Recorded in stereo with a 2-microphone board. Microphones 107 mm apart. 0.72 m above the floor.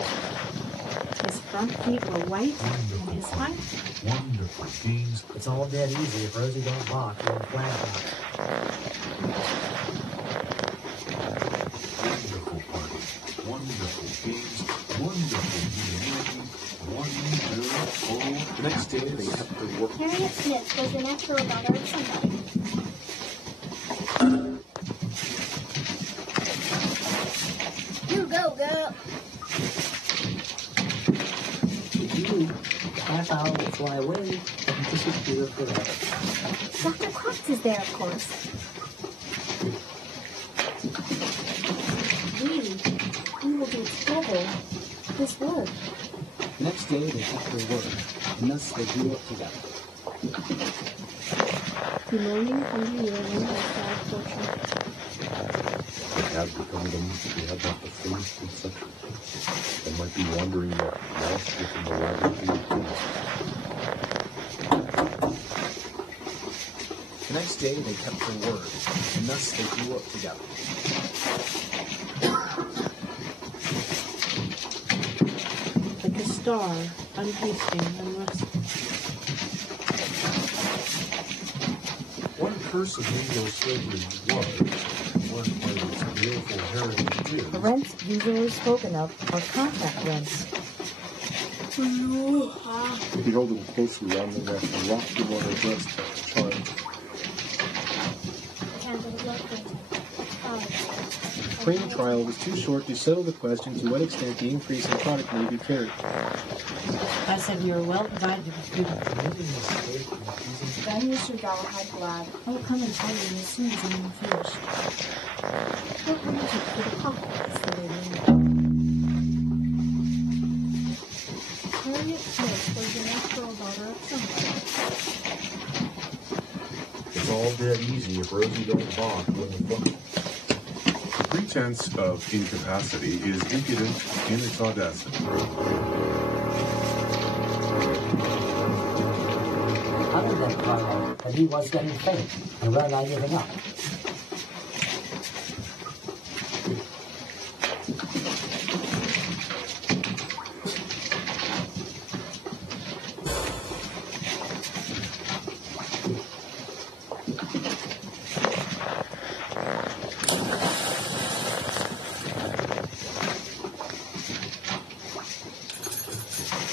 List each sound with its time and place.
1.2 s a woman speaking: 10° left (ahead or behind), 1.6 m; by 3.6 s 5° right (ahead or behind), 1.0 m
2.6 s a man speaking: 35° left (ahead or behind), 2 m
5.3 s a man speaking: 35° left (ahead or behind), 2 m
12.0 s a man speaking: 35° left (ahead or behind), 1.7 m
18.6 s a man speaking: 30° left (ahead or behind), 0.8 m
20.0 s a woman speaking: 60° left (ahead or behind), 1.8 m
24.2 s hammering: 45° left (ahead or behind), 1.9 m
28.1 s a child speaking: 25° right (ahead or behind), 0.5 m
32.0 s a man speaking: 50° left (ahead or behind), 1.6 m
36.8 s a woman speaking: 25° right (ahead or behind), 0.6 m
42.3 s a woman speaking: 30° left (ahead or behind), 1.8 m
46.6 s a man speaking: 65° left (ahead or behind), 2 m
52.1 s a woman speaking: 5° right (ahead or behind), 0.8 m
56.1 s a man speaking: 15° right (ahead or behind), 1.2 m
62.2 s knocking: 55° left (ahead or behind), 1.4 m
67.3 s a man speaking: 30° left (ahead or behind), 0.7 m
72.2 s a cough: 35° right (ahead or behind), 0.5 m
76.0 s a woman speaking: 5° right (ahead or behind), 1.1 m
82.4 s a man speaking: 35° left (ahead or behind), 2.0 m
87.5 s a woman speaking: 35° right (ahead or behind), 0.6 m
91.8 s laughter: 70° left (ahead or behind), 1.9 m
93.2 s a man speaking: 30° right (ahead or behind), 0.5 m
98.7 s a woman speaking: 65° left (ahead or behind), 1.9 m
101.5 s a man speaking: 40° right (ahead or behind), 0.5 m
107.3 s a woman speaking: 70° left (ahead or behind), 1.4 m
109.1 s a man speaking: 35° left (ahead or behind), 2 m
110.8 s a woman speaking: 10° left (ahead or behind), 1.6 m
112.5 s a woman speaking: 60° left (ahead or behind), 1.3 m
116.1 s a woman speaking: 30° left (ahead or behind), 1.3 m
118.3 s a piano: 30° right (ahead or behind), 1.2 m
121.8 s a woman speaking: 35° left (ahead or behind), 0.8 m
127.2 s a man speaking: 10° right (ahead or behind), 1.2 m
129.9 s running footsteps: 25° left (ahead or behind), 0.7 m; by 131.0 s 5° left (ahead or behind), 1.0 m
131.2 s a man speaking: 25° left (ahead or behind), 1.2 m
135.2 s a drill: 65° left (ahead or behind), 1.6 m
140.1 s a man speaking: 60° left (ahead or behind), 2 m
144.8 s a finger snap: 25° left (ahead or behind), 1.6 m
150.7 s a snare drum: 40° left (ahead or behind), 2 m
153.2 s an explosion: 55° left (ahead or behind), 1.8 m
160.2 s a splash: 50° right (ahead or behind), 0.7 m
165.7 s keys jangling: 10° right (ahead or behind), 1.3 m